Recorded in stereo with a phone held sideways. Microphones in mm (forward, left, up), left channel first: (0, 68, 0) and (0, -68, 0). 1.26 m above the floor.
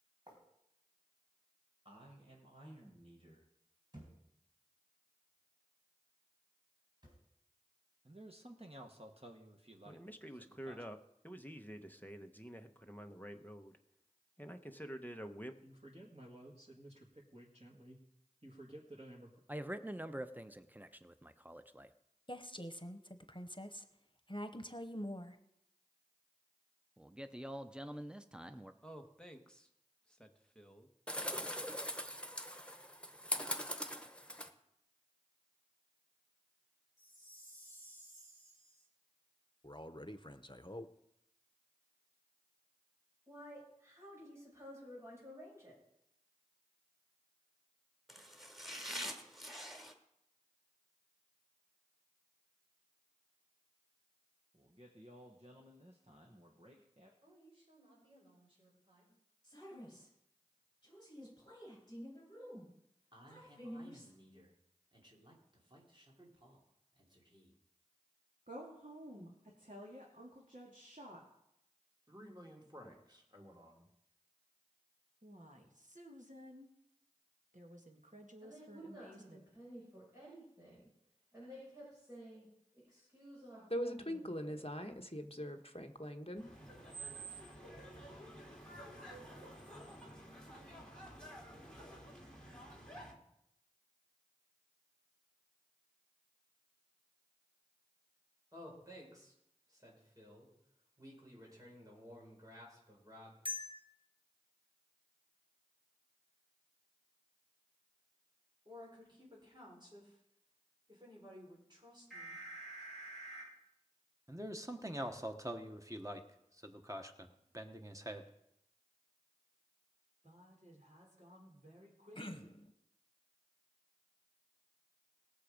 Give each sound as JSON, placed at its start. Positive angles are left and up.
{"t": 0.3, "sound": "writing", "side_deg": -35, "distance_m": 4.0}
{"t": 1.9, "sound": "a man speaking", "side_deg": -45, "distance_m": 5.0}
{"t": 3.9, "sound": "a thud", "side_deg": -35, "distance_m": 4.0}
{"t": 8.1, "sound": "a man speaking", "side_deg": -50, "distance_m": 1.2}
{"t": 9.8, "sound": "a man speaking", "side_deg": 15, "distance_m": 0.8}
{"t": 15.6, "sound": "a man speaking", "side_deg": -50, "distance_m": 2.0}
{"t": 19.5, "sound": "a man speaking", "side_deg": -15, "distance_m": 0.6}
{"t": 22.3, "sound": "a woman speaking", "side_deg": 35, "distance_m": 0.9}
{"t": 27.0, "sound": "a man speaking", "side_deg": -5, "distance_m": 0.6}
{"t": 28.8, "sound": "a man speaking", "side_deg": 5, "distance_m": 1.2}
{"t": 31.1, "sound": "a bird", "side_deg": 10, "distance_m": 1.0}
{"t": 37.0, "sound": "a chime", "side_deg": -75, "distance_m": 2.5}
{"t": 39.6, "sound": "a man speaking", "side_deg": 35, "distance_m": 0.6}
{"t": 43.3, "sound": "a woman speaking", "side_deg": -20, "distance_m": 7.0}
{"t": 48.1, "sound": "chopping", "side_deg": 0, "distance_m": 1.3}
{"t": 54.5, "sound": "a man speaking", "side_deg": -50, "distance_m": 1.4}
{"t": 57.2, "sound": "a woman speaking", "side_deg": -40, "distance_m": 6.0}
{"t": 59.4, "sound": "a woman speaking", "side_deg": 30, "distance_m": 9.0}
{"t": 63.1, "sound": "a man speaking", "side_deg": -35, "distance_m": 3.0}
{"t": 68.5, "sound": "a woman speaking", "side_deg": -75, "distance_m": 2.0}
{"t": 72.1, "sound": "a man speaking", "side_deg": -30, "distance_m": 2.0}
{"t": 75.2, "sound": "a woman speaking", "side_deg": -65, "distance_m": 2.0}
{"t": 78.4, "sound": "a woman speaking", "side_deg": -20, "distance_m": 7.0}
{"t": 83.7, "sound": "a woman speaking", "side_deg": 45, "distance_m": 1.1}
{"t": 86.4, "sound": "laughter", "side_deg": 5, "distance_m": 3.5}
{"t": 98.5, "sound": "a man speaking", "side_deg": -25, "distance_m": 5.0}
{"t": 103.5, "sound": "a bell", "side_deg": -40, "distance_m": 2.5}
{"t": 108.7, "sound": "a woman speaking", "side_deg": -35, "distance_m": 5.0}
{"t": 112.1, "sound": "an alarm", "side_deg": 0, "distance_m": 8.5}
{"t": 114.3, "sound": "a man speaking", "side_deg": -25, "distance_m": 1.2}
{"t": 120.2, "sound": "a man speaking", "side_deg": -60, "distance_m": 3.5}
{"t": 122.2, "sound": "throat clearing", "side_deg": 40, "distance_m": 0.9}